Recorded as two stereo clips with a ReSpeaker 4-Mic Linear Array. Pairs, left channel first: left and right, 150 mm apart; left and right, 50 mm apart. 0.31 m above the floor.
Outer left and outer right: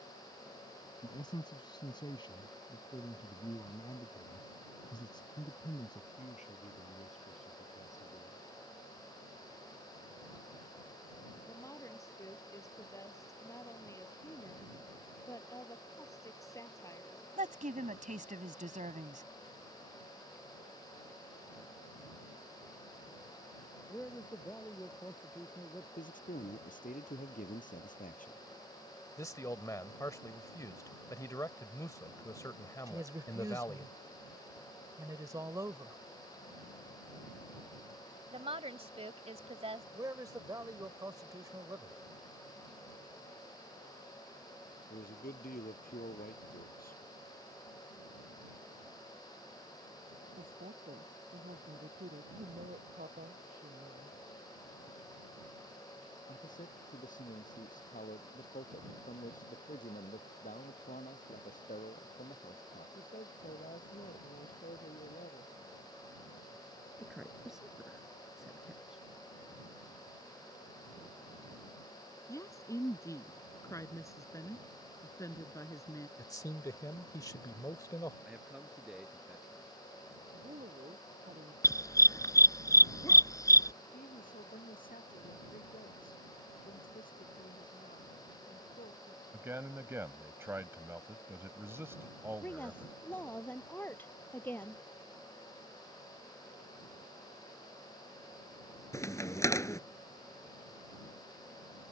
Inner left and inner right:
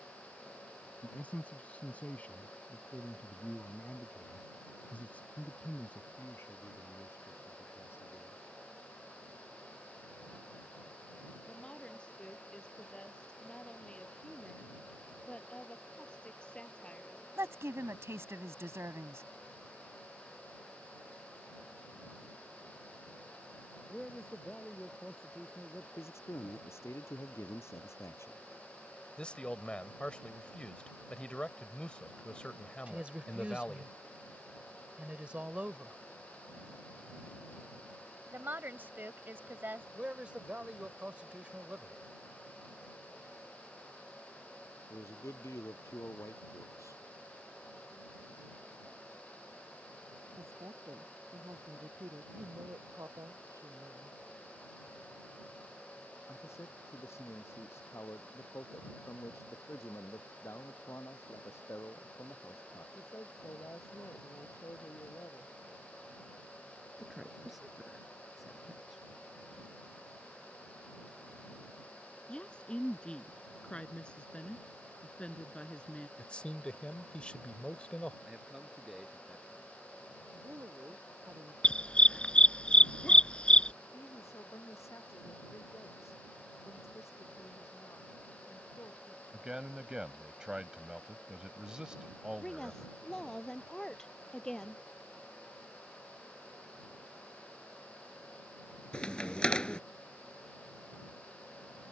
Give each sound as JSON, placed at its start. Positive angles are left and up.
{"t": 1.0, "sound": "a man speaking", "side_deg": 30}
{"t": 6.2, "sound": "a man speaking", "side_deg": 50}
{"t": 11.5, "sound": "a woman speaking", "side_deg": 20}
{"t": 17.4, "sound": "a woman speaking", "side_deg": -60}
{"t": 23.9, "sound": "a man speaking", "side_deg": 10}
{"t": 26.0, "sound": "a man speaking", "side_deg": 65}
{"t": 29.2, "sound": "a man speaking", "side_deg": 20}
{"t": 32.9, "sound": "a woman speaking", "side_deg": -25}
{"t": 38.3, "sound": "a woman speaking", "side_deg": -40}
{"t": 40.0, "sound": "a man speaking", "side_deg": -25}
{"t": 44.9, "sound": "a man speaking", "side_deg": 80}
{"t": 50.4, "sound": "a woman speaking", "side_deg": -80}
{"t": 52.3, "sound": "a woman speaking", "side_deg": -75}
{"t": 56.3, "sound": "a man speaking", "side_deg": 60}
{"t": 63.0, "sound": "a woman speaking", "side_deg": 65}
{"t": 67.0, "sound": "a woman speaking", "side_deg": -5}
{"t": 72.3, "sound": "a woman speaking", "side_deg": 20}
{"t": 76.2, "sound": "a man speaking", "side_deg": 25}
{"t": 78.2, "sound": "a man speaking", "side_deg": -5}
{"t": 80.3, "sound": "a woman speaking", "side_deg": -65}
{"t": 81.6, "sound": "a dog barking", "side_deg": 25}
{"t": 83.9, "sound": "a woman speaking", "side_deg": 65}
{"t": 89.3, "sound": "a man speaking", "side_deg": -15}
{"t": 92.4, "sound": "a woman speaking", "side_deg": 15}
{"t": 98.9, "sound": "a crack", "side_deg": 20}